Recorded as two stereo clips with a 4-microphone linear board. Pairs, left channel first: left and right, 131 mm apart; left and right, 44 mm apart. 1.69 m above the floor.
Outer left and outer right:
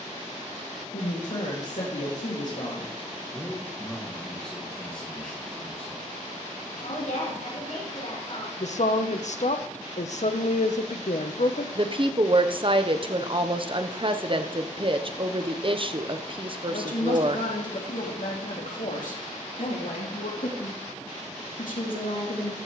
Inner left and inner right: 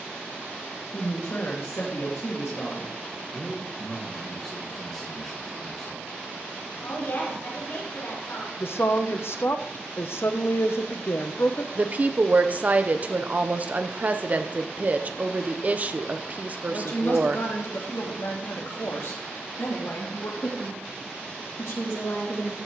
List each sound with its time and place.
0.9 s a woman speaking: 70° left (ahead or behind), 2 m
3.3 s a man speaking: 10° left (ahead or behind), 1.8 m
6.8 s a woman speaking: 65° left (ahead or behind), 4.5 m
8.6 s a woman speaking: 65° left (ahead or behind), 0.8 m
11.8 s a woman speaking: 40° right (ahead or behind), 0.8 m
16.7 s a woman speaking: 75° left (ahead or behind), 2.5 m
20.4 s a woman speaking: 80° left, 3 m